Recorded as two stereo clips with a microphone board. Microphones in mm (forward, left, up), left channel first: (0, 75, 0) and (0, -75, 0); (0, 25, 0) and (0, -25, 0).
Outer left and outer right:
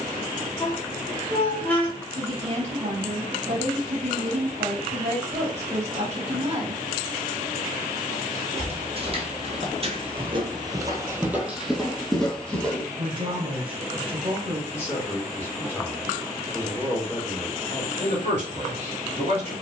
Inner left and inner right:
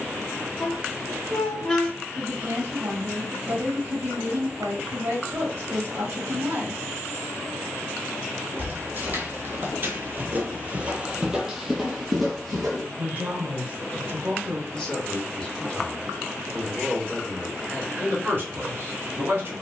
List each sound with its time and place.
0.6 s a squeak: 10° left (ahead or behind), 1.2 m
2.1 s a woman speaking: 45° right (ahead or behind), 1.5 m
8.6 s footsteps: 40° right (ahead or behind), 1.2 m; by 12.8 s 10° left (ahead or behind), 1.4 m
13.0 s a woman speaking: 35° right (ahead or behind), 1.1 m
14.7 s a man speaking: 15° left (ahead or behind), 1.6 m
18.0 s a man speaking: 50° right (ahead or behind), 1.9 m